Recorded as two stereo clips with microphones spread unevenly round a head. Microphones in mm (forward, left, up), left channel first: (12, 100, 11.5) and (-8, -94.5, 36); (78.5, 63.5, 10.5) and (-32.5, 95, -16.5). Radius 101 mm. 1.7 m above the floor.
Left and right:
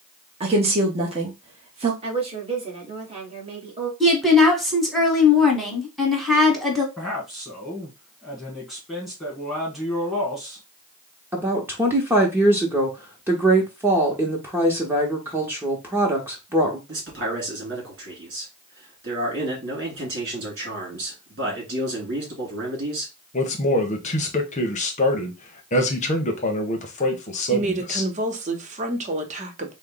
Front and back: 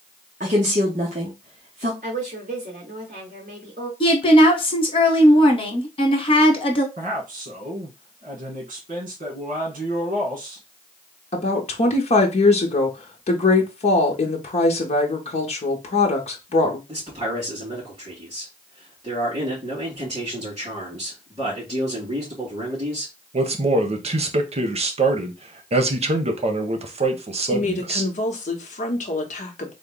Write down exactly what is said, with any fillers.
I concealed nothing. Felt I wish your visit at Northanger may be over. He had been out since early morning, and had a del- Perhaps so, at an expense that will add to your loss. About twenty-five years ago, the great fall in the price of agricultural products brought... This papyrus is a medical treatise. There are in it no incantations or charms, but it deals in reasonable remedies. What's more, the two spectators started as he turned upon her with a frightful suddenness. He made a convulsive frontal attack of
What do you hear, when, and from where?
0.4 s a woman speaking: 150° right, 0.9 m
2.0 s a woman speaking: 155° right, 1.5 m
4.0 s a woman speaking: 10° right, 1.2 m
7.0 s a man speaking: 175° left, 1.5 m
11.3 s a woman speaking: 20° right, 0.8 m
16.9 s a man speaking: 130° right, 2.5 m
23.3 s a man speaking: 140° left, 0.8 m
27.5 s a woman speaking: 40° right, 0.8 m